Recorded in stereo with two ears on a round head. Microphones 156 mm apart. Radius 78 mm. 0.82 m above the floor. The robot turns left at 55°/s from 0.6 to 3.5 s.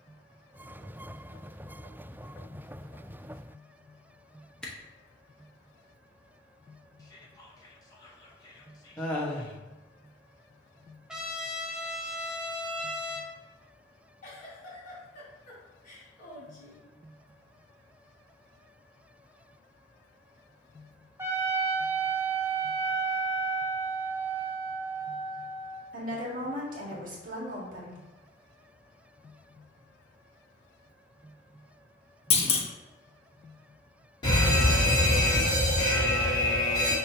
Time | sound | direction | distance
4.6 | a camera shutter | 5° left (ahead or behind) | 0.8 m
7.0 | whispering | 20° left (ahead or behind) | 0.5 m
9.0 | laughter | 10° left (ahead or behind) | 1.0 m
11.1 | a trumpet | 5° right (ahead or behind) | 0.7 m
14.2 | a giggle | 50° left (ahead or behind) | 2.0 m
21.2 | a trumpet | 15° right (ahead or behind) | 0.6 m
25.9 | a woman speaking | 50° right (ahead or behind) | 1.6 m
32.3 | a clunk | 35° left (ahead or behind) | 0.7 m
34.2 | a fire alarm | 25° left (ahead or behind) | 1.7 m